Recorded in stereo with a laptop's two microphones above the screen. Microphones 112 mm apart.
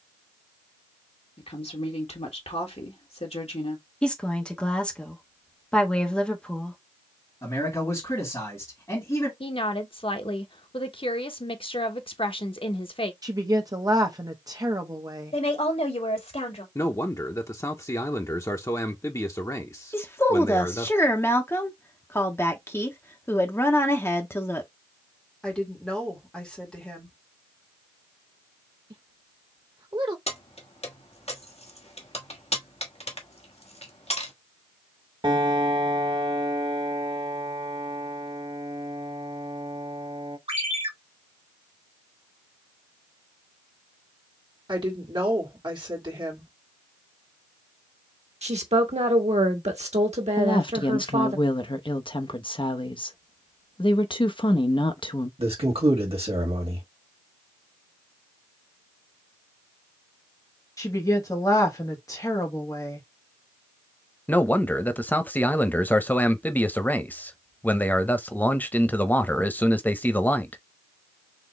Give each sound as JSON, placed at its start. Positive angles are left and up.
{"t": 1.4, "sound": "a woman speaking", "side_deg": 65, "distance_m": 1.7}
{"t": 4.0, "sound": "a woman speaking", "side_deg": 10, "distance_m": 1.0}
{"t": 7.4, "sound": "a man speaking", "side_deg": 30, "distance_m": 2.5}
{"t": 9.4, "sound": "a woman speaking", "side_deg": 50, "distance_m": 0.8}
{"t": 13.2, "sound": "a woman speaking", "side_deg": -35, "distance_m": 0.8}
{"t": 15.3, "sound": "a woman speaking", "side_deg": 70, "distance_m": 1.9}
{"t": 16.8, "sound": "a man speaking", "side_deg": 30, "distance_m": 0.8}
{"t": 19.9, "sound": "a woman speaking", "side_deg": 20, "distance_m": 0.9}
{"t": 25.4, "sound": "a woman speaking", "side_deg": 5, "distance_m": 1.9}
{"t": 28.9, "sound": "a woman speaking", "side_deg": -40, "distance_m": 0.8}
{"t": 30.3, "sound": "keys jangling", "side_deg": 65, "distance_m": 1.2}
{"t": 35.2, "sound": "a piano", "side_deg": -45, "distance_m": 0.5}
{"t": 40.5, "sound": "a ringtone", "side_deg": -60, "distance_m": 1.5}
{"t": 44.7, "sound": "a woman speaking", "side_deg": -40, "distance_m": 2.0}
{"t": 48.4, "sound": "a woman speaking", "side_deg": -75, "distance_m": 1.4}
{"t": 50.4, "sound": "a woman speaking", "side_deg": 45, "distance_m": 0.6}
{"t": 55.4, "sound": "a man speaking", "side_deg": -55, "distance_m": 1.8}
{"t": 60.8, "sound": "a woman speaking", "side_deg": 30, "distance_m": 1.5}
{"t": 64.3, "sound": "a man speaking", "side_deg": 15, "distance_m": 0.7}